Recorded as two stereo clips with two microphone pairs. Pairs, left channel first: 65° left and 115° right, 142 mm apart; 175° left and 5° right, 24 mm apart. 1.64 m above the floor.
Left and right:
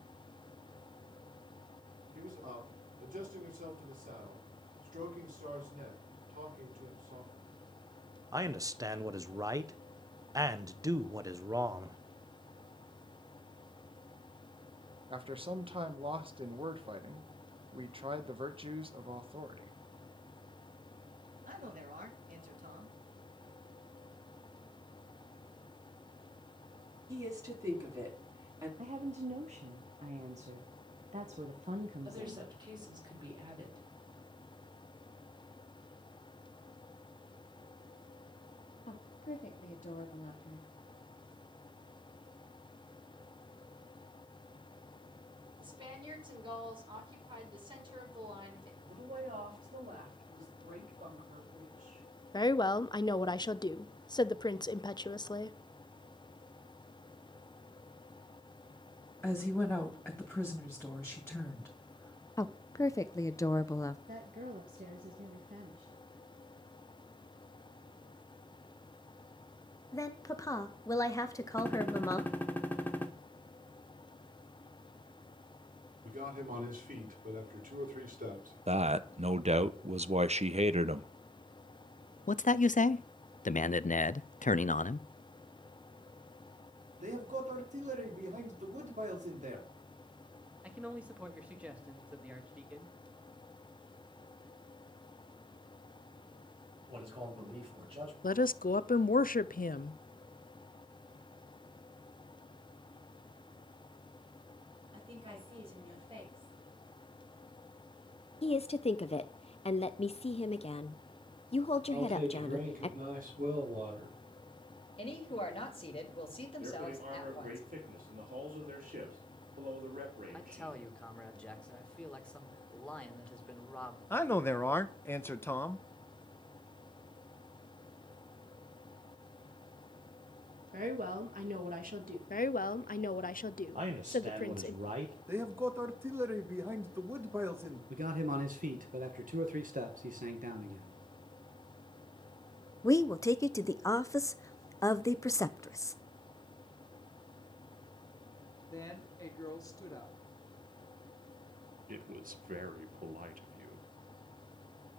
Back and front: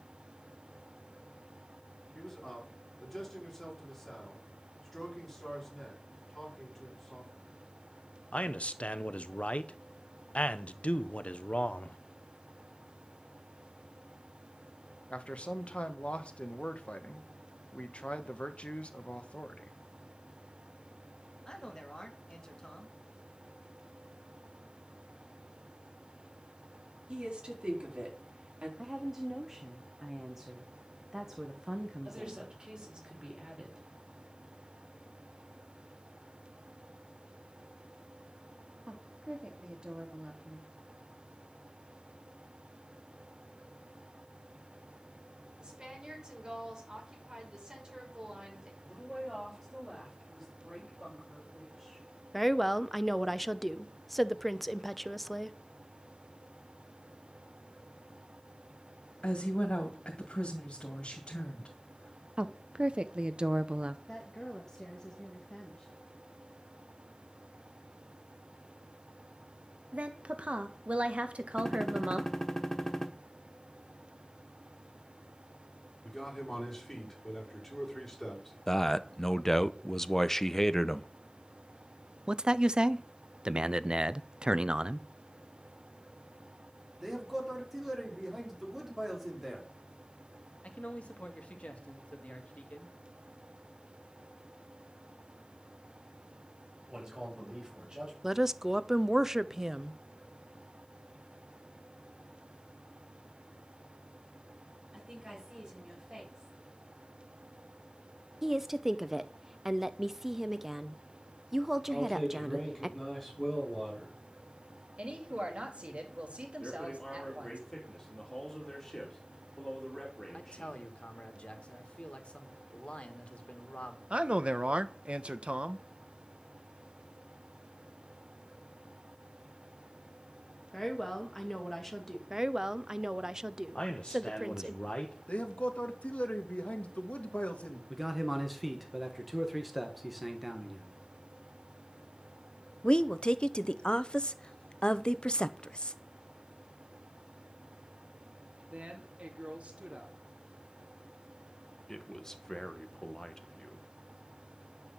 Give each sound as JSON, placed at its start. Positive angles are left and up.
{"t": 2.1, "sound": "a man speaking", "azimuth_deg": -100, "distance_m": 4.5}
{"t": 8.3, "sound": "a man speaking", "azimuth_deg": 180, "distance_m": 0.9}
{"t": 15.1, "sound": "a man speaking", "azimuth_deg": -165, "distance_m": 1.6}
{"t": 21.4, "sound": "a man speaking", "azimuth_deg": -130, "distance_m": 3.0}
{"t": 27.1, "sound": "a woman speaking", "azimuth_deg": -50, "distance_m": 4.5}
{"t": 28.8, "sound": "a woman speaking", "azimuth_deg": -80, "distance_m": 1.2}
{"t": 32.0, "sound": "a woman speaking", "azimuth_deg": -55, "distance_m": 5.5}
{"t": 38.9, "sound": "a woman speaking", "azimuth_deg": 40, "distance_m": 2.0}
{"t": 45.6, "sound": "a woman speaking", "azimuth_deg": -60, "distance_m": 5.5}
{"t": 48.8, "sound": "a woman speaking", "azimuth_deg": -100, "distance_m": 6.5}
{"t": 52.3, "sound": "a woman speaking", "azimuth_deg": 95, "distance_m": 0.6}
{"t": 59.2, "sound": "a woman speaking", "azimuth_deg": 145, "distance_m": 2.0}
{"t": 62.4, "sound": "a woman speaking", "azimuth_deg": 0, "distance_m": 0.7}
{"t": 64.1, "sound": "a woman speaking", "azimuth_deg": -120, "distance_m": 1.9}
{"t": 69.9, "sound": "a woman speaking", "azimuth_deg": 0, "distance_m": 1.4}
{"t": 71.6, "sound": "a gunshot", "azimuth_deg": 125, "distance_m": 1.3}
{"t": 76.0, "sound": "a man speaking", "azimuth_deg": -105, "distance_m": 5.5}
{"t": 78.7, "sound": "a man speaking", "azimuth_deg": -120, "distance_m": 0.7}
{"t": 82.3, "sound": "a man speaking", "azimuth_deg": 40, "distance_m": 0.5}
{"t": 87.0, "sound": "a man speaking", "azimuth_deg": -85, "distance_m": 4.5}
{"t": 90.6, "sound": "a man speaking", "azimuth_deg": 165, "distance_m": 2.0}
{"t": 96.9, "sound": "a man speaking", "azimuth_deg": -65, "distance_m": 8.0}
{"t": 98.2, "sound": "a woman speaking", "azimuth_deg": 65, "distance_m": 0.5}
{"t": 104.9, "sound": "a woman speaking", "azimuth_deg": -65, "distance_m": 7.0}
{"t": 108.4, "sound": "a woman speaking", "azimuth_deg": 65, "distance_m": 0.6}
{"t": 111.9, "sound": "a man speaking", "azimuth_deg": -105, "distance_m": 7.0}
{"t": 115.0, "sound": "a woman speaking", "azimuth_deg": 15, "distance_m": 3.0}
{"t": 116.6, "sound": "a man speaking", "azimuth_deg": -120, "distance_m": 4.0}
{"t": 120.3, "sound": "a man speaking", "azimuth_deg": 145, "distance_m": 2.0}
{"t": 124.1, "sound": "a man speaking", "azimuth_deg": -5, "distance_m": 1.0}
{"t": 130.7, "sound": "a woman speaking", "azimuth_deg": -105, "distance_m": 2.5}
{"t": 132.3, "sound": "a woman speaking", "azimuth_deg": 55, "distance_m": 0.6}
{"t": 133.8, "sound": "a man speaking", "azimuth_deg": -145, "distance_m": 1.5}
{"t": 135.3, "sound": "a man speaking", "azimuth_deg": 170, "distance_m": 2.0}
{"t": 137.9, "sound": "a man speaking", "azimuth_deg": -100, "distance_m": 1.5}
{"t": 142.8, "sound": "a woman speaking", "azimuth_deg": 130, "distance_m": 0.7}
{"t": 148.7, "sound": "a woman speaking", "azimuth_deg": 0, "distance_m": 2.5}
{"t": 151.9, "sound": "a man speaking", "azimuth_deg": -125, "distance_m": 1.6}